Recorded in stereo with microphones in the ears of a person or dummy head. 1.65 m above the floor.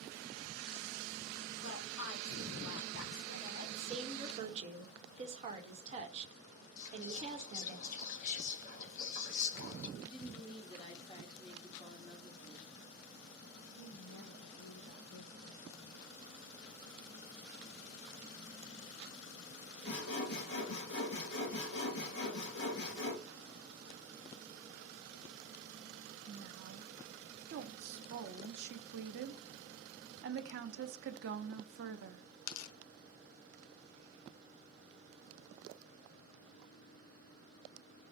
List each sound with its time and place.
1.6 s a woman speaking: 70° left (ahead or behind), 1.4 m
3.7 s a woman speaking: 35° right (ahead or behind), 0.9 m
6.8 s whispering: 45° left (ahead or behind), 1.4 m
10.0 s a woman speaking: 30° left (ahead or behind), 1.3 m
13.7 s a woman speaking: 70° left (ahead or behind), 1.5 m
19.8 s sawing: 70° left (ahead or behind), 2.5 m
26.3 s a woman speaking: 60° right (ahead or behind), 0.7 m
32.5 s tearing paper: 75° left (ahead or behind), 0.6 m